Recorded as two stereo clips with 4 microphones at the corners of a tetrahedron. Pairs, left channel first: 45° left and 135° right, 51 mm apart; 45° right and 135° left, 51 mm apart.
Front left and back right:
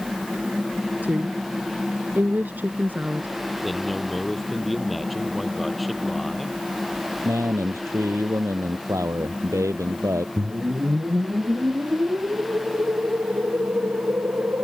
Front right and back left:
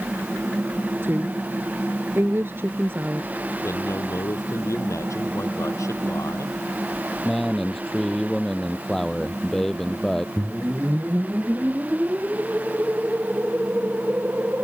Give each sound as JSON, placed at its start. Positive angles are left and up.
{"t": 1.0, "sound": "a woman speaking", "azimuth_deg": 175}
{"t": 3.6, "sound": "a man speaking", "azimuth_deg": -45}
{"t": 7.2, "sound": "a man speaking", "azimuth_deg": -130}
{"t": 10.4, "sound": "a whoosh", "azimuth_deg": -170}